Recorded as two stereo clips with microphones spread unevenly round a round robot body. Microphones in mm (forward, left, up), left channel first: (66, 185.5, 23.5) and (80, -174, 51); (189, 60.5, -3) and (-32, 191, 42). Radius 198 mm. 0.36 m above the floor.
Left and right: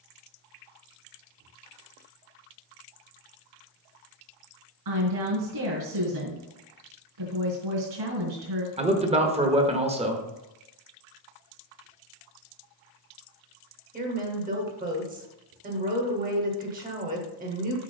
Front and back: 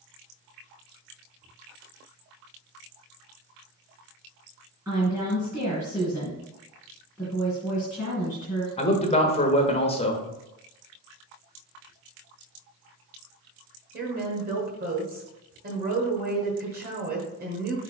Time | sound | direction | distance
4.8 | a woman speaking | 125° right | 4 m
8.8 | a man speaking | 20° right | 1.2 m
13.9 | a woman speaking | 155° right | 1.5 m